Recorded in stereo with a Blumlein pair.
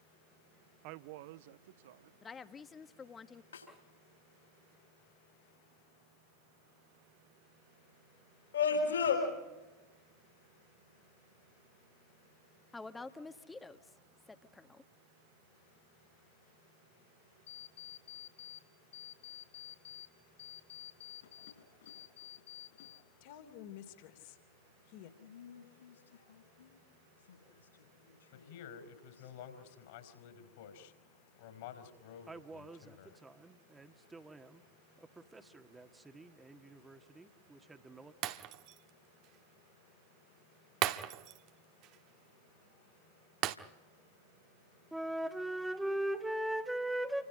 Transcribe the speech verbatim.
I was at the time. But I have reasons for wanting... How about the mosquitoes? Said the Colonel. Tell your mistress. He... But here, it was no longer some isolated bush or a modest grove. I was, at the time, and still am, a professor in that city and university, which had the military...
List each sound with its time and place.
0.8 s a man speaking: 40° right, 0.8 m; by 2.1 s 60° right, 1.6 m
2.2 s a woman speaking: 20° left, 1.2 m
3.5 s a snare drum: 65° left, 8 m
8.5 s a scream: 65° left, 6 m
12.7 s a woman speaking: 10° left, 1.6 m
17.5 s an alarm clock: 55° left, 5.5 m
23.2 s a woman speaking: 50° left, 3 m
25.2 s a woman speaking: 65° left, 8.5 m
28.3 s a man speaking: 55° left, 4.5 m
32.3 s a man speaking: 10° right, 1.7 m
38.2 s breaking glass: 40° right, 1.2 m
44.9 s a flute: 5° right, 1.4 m